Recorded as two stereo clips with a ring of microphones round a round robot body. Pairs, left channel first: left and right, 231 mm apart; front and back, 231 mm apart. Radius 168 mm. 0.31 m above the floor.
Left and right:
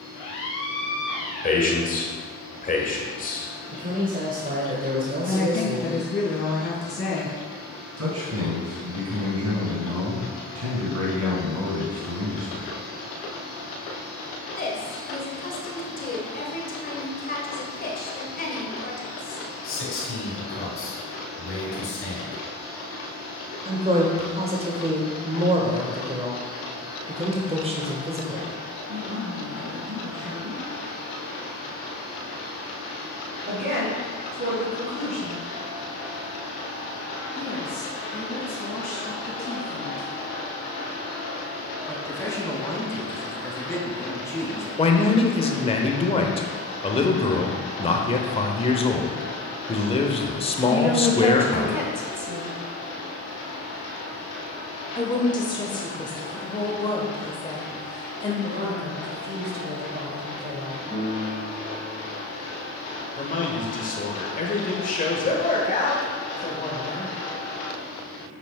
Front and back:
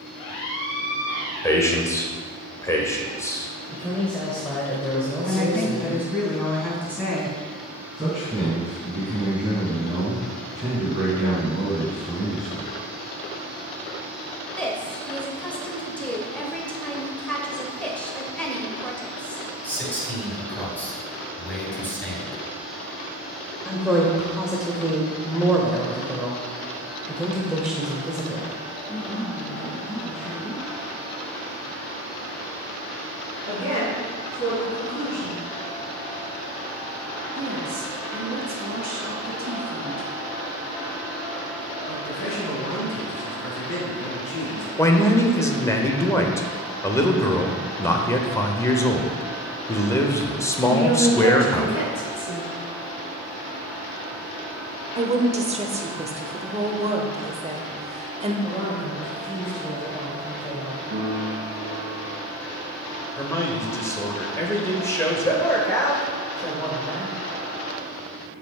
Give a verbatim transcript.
Patience, patience. Feeling satisfied that there was no And I think that is really all I have to say. Such things, you can generally know, tend to break down the motives for industry. This he is accustomed to do every time he catches a fish of any importance. Sixteen across, ready to stand. I'm growing positively more aware of the girl. I begin to think she's invisible. Again, toward the conclusion. Yes, and let's wash out the teeth from it. But professional wine teachers are forbidden to cheese. Wine Manning is Manning Dwight, a little girl, not yet five years old, who lives in a small square house. I wouldn't distress you, Christopher. The whole world is there. And Veronica refused to live about it. Her mind is disordered. Everything shows up. Good work, Al. For one,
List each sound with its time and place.
1.4 s a man speaking: 70° left, 1.5 m
3.7 s a man speaking: 80° right, 1.3 m
5.2 s a woman speaking: 80° left, 3 m
8.0 s a man speaking: 100° right, 3.5 m
14.6 s a woman speaking: 80° left, 1.7 m
19.6 s a man speaking: 80° left, 3 m
23.6 s a woman speaking: 95° right, 1.0 m
28.9 s a man speaking: 85° right, 3 m
33.5 s a woman speaking: 45° right, 3.5 m
37.4 s a woman speaking: 140° left, 2.5 m
41.9 s a man speaking: 15° left, 2.5 m
44.8 s a man speaking: 60° left, 0.9 m
50.7 s a woman speaking: 10° right, 2.5 m
55.0 s a woman speaking: 145° left, 1.0 m
58.4 s a woman speaking: 75° right, 2.0 m
60.9 s a piano: 170° left, 1.4 m
63.2 s a man speaking: 70° left, 1.2 m
65.2 s a man speaking: 65° left, 1.8 m